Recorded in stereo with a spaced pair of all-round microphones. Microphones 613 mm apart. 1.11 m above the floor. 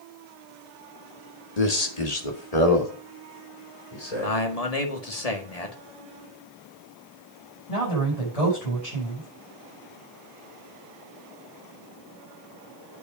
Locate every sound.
1.6 s a man speaking: 85° left, 1.8 m; by 4.3 s 80° left, 3.5 m
4.2 s a man speaking: 75° left (ahead or behind), 1.9 m
7.7 s a woman speaking: 70° left (ahead or behind), 5.5 m